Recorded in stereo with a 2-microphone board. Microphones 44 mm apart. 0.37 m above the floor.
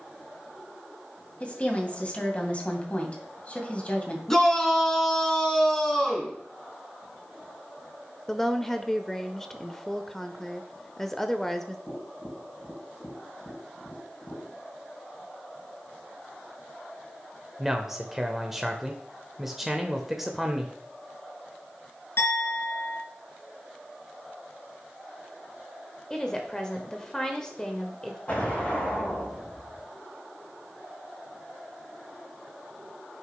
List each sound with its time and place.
1.4 s a woman speaking: 30° left (ahead or behind), 2.5 m
4.3 s a shout: 10° left (ahead or behind), 3 m
8.3 s a woman speaking: 10° left (ahead or behind), 0.9 m
11.9 s tapping: 50° left (ahead or behind), 6 m
17.6 s a man speaking: 5° right (ahead or behind), 1.0 m
22.2 s a clink: 80° left, 4.5 m
26.1 s a woman speaking: 20° left (ahead or behind), 1.2 m
28.3 s an explosion: 35° left (ahead or behind), 5.5 m